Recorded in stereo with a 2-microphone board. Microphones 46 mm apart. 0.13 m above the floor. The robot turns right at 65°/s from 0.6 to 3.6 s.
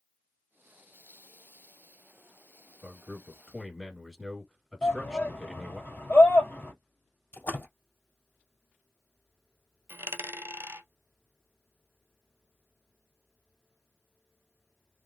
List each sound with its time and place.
2.8 s a man speaking: 60° right, 1.4 m; by 5.8 s 5° right, 1.4 m
4.8 s a shout: 45° left (ahead or behind), 2 m
7.3 s a splash: 50° left (ahead or behind), 2.5 m
9.9 s a dropped coin: 65° right (ahead or behind), 0.7 m